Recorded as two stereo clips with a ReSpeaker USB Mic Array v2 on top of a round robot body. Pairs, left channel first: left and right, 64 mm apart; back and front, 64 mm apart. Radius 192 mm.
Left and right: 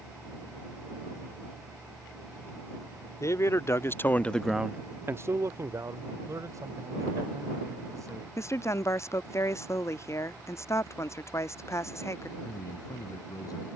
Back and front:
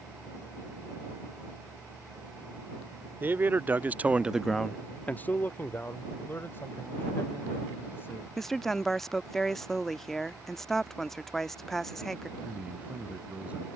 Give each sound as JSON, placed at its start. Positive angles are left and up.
{"t": 3.2, "sound": "a man speaking", "azimuth_deg": 55}
{"t": 8.4, "sound": "a woman speaking", "azimuth_deg": 95}
{"t": 12.4, "sound": "a man speaking", "azimuth_deg": 65}